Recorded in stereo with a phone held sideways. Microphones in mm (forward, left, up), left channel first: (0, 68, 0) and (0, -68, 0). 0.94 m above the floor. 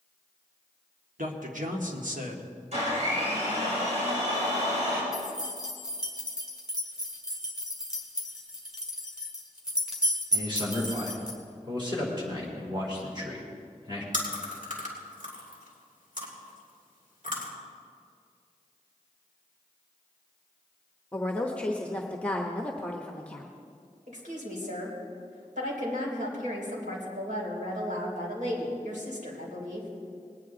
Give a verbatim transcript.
Doctor Johnson said, and his son replied, I will sit up tonight and watch the tree. And I Or were those traces left the guy at another party from the camp? Excuse me, sir, but I could not help hearing some parts of the letter read aloud by the lady, your sister, I believe.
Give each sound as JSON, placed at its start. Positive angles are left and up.
{"t": 1.2, "sound": "a man speaking", "side_deg": -70, "distance_m": 1.6}
{"t": 2.7, "sound": "a blender", "side_deg": -55, "distance_m": 5.0}
{"t": 5.1, "sound": "keys jangling", "side_deg": -5, "distance_m": 2.5}
{"t": 10.3, "sound": "a man speaking", "side_deg": -35, "distance_m": 3.5}
{"t": 14.1, "sound": "chewing", "side_deg": -70, "distance_m": 3.0}
{"t": 21.1, "sound": "a woman speaking", "side_deg": 10, "distance_m": 0.9}
{"t": 24.1, "sound": "a woman speaking", "side_deg": -70, "distance_m": 3.5}